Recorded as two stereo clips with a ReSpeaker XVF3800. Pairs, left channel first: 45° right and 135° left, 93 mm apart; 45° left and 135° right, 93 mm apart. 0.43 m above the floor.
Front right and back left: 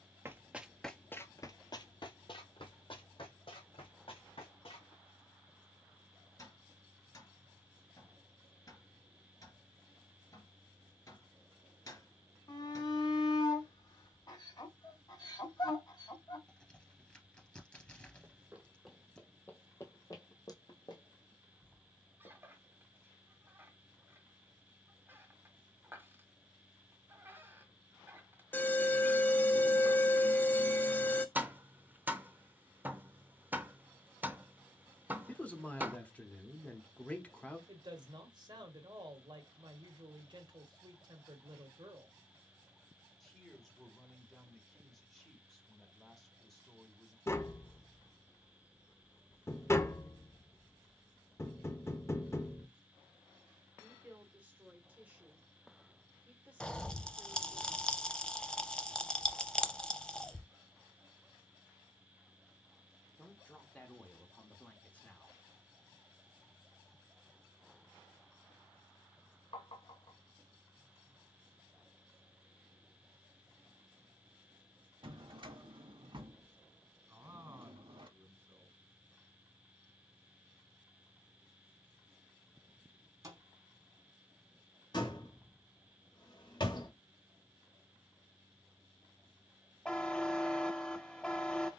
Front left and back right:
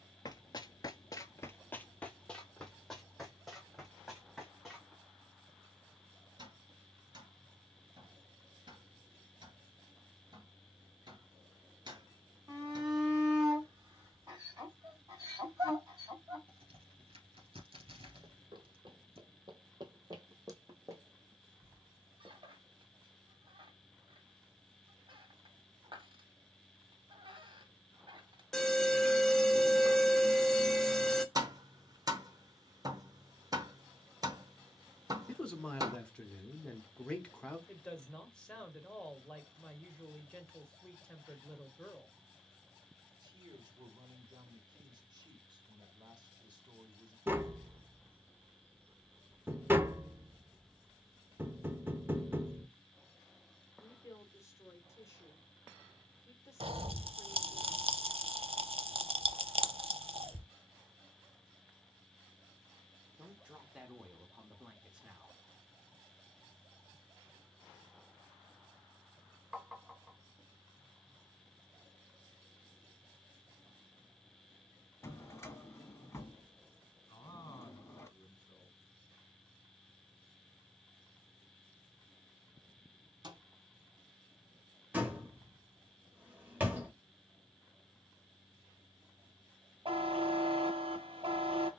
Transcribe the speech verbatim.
It was a mild afternoon, and great crowd... It does not sound at all like my usually gentle, sweet-tempered little girl. Tears were running down McKinney's cheeks when at last the story was... Rebuild destroyed tissue. Keep the cells free of life. Don't drop that oil upon the blankets now. Ah, he thought to himself.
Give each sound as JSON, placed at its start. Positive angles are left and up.
{"t": 0.2, "sound": "running footsteps", "azimuth_deg": 80, "distance_m": 0.6}
{"t": 6.4, "sound": "tapping", "azimuth_deg": -95, "distance_m": 2.5}
{"t": 12.5, "sound": "a shout", "azimuth_deg": -85, "distance_m": 2.5}
{"t": 16.5, "sound": "a crack", "azimuth_deg": -120, "distance_m": 1.6}
{"t": 18.2, "sound": "running footsteps", "azimuth_deg": -165, "distance_m": 0.8}
{"t": 21.6, "sound": "a squeak", "azimuth_deg": -160, "distance_m": 1.2}
{"t": 28.5, "sound": "an alarm", "azimuth_deg": -30, "distance_m": 0.7}
{"t": 31.4, "sound": "tapping", "azimuth_deg": -160, "distance_m": 0.6}
{"t": 35.3, "sound": "a man speaking", "azimuth_deg": -5, "distance_m": 0.9}
{"t": 37.7, "sound": "a woman speaking", "azimuth_deg": 125, "distance_m": 1.4}
{"t": 43.2, "sound": "a man speaking", "azimuth_deg": -130, "distance_m": 1.4}
{"t": 47.3, "sound": "tapping", "azimuth_deg": -80, "distance_m": 0.6}
{"t": 53.8, "sound": "a woman speaking", "azimuth_deg": 75, "distance_m": 1.2}
{"t": 56.6, "sound": "a pop", "azimuth_deg": -125, "distance_m": 0.5}
{"t": 63.2, "sound": "a man speaking", "azimuth_deg": -75, "distance_m": 1.1}
{"t": 69.5, "sound": "tapping", "azimuth_deg": -45, "distance_m": 0.5}
{"t": 75.0, "sound": "a drawer", "azimuth_deg": 105, "distance_m": 0.9}
{"t": 77.1, "sound": "a man speaking", "azimuth_deg": 85, "distance_m": 1.9}
{"t": 83.2, "sound": "a thud", "azimuth_deg": -175, "distance_m": 1.1}
{"t": 84.9, "sound": "a door slam", "azimuth_deg": -65, "distance_m": 1.2}
{"t": 89.8, "sound": "a buzzer", "azimuth_deg": -125, "distance_m": 0.6}